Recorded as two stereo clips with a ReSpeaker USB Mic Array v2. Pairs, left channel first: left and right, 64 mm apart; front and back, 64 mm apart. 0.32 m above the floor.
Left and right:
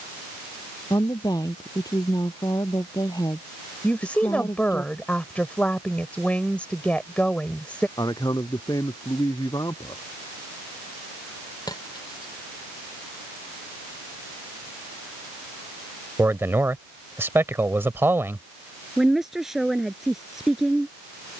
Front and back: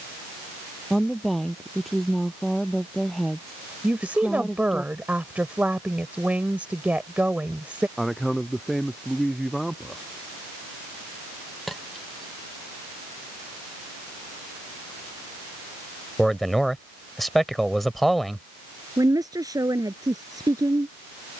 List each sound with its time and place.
0.9 s a woman speaking: 85° left
3.8 s a woman speaking: 135° left
8.0 s a man speaking: 90° left
11.7 s cutlery clinking: 90° left
16.2 s a man speaking: 85° right
19.0 s a woman speaking: 175° right